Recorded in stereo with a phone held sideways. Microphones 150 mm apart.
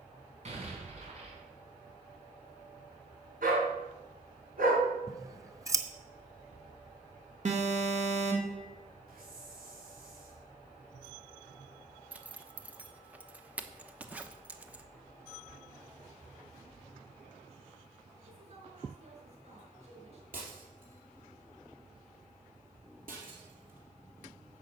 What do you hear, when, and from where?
0.5 s an explosion: 50° right (ahead or behind), 3.5 m
3.4 s a dog barking: 75° right (ahead or behind), 4.5 m
5.1 s scissors: 20° right (ahead or behind), 1.1 m
7.5 s an alarm: 50° right (ahead or behind), 2.0 m
9.1 s a hiss: 85° right, 3 m
12.1 s a zipper: 10° right (ahead or behind), 0.8 m
18.2 s a woman speaking: 50° right (ahead or behind), 4.5 m
20.3 s breaking glass: 75° right (ahead or behind), 4 m